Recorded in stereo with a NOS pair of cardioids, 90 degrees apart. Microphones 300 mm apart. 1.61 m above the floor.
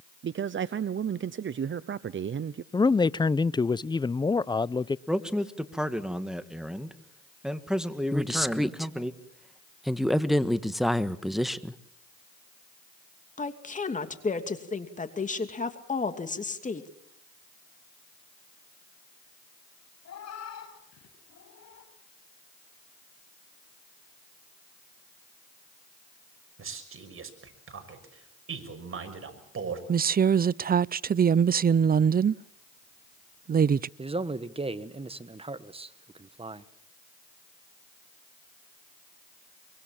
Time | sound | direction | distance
0.2 | a man speaking | 40° right | 0.8 m
2.7 | a man speaking | 15° left | 0.6 m
5.1 | a man speaking | 5° right | 2.5 m
8.1 | a man speaking | straight ahead | 1.4 m
13.4 | a woman speaking | 25° left | 2.5 m
20.1 | a cat meowing | 60° left | 5.5 m
26.6 | a man speaking | 45° right | 6 m
29.9 | a woman speaking | 30° right | 0.5 m
34.0 | a man speaking | 20° right | 1.4 m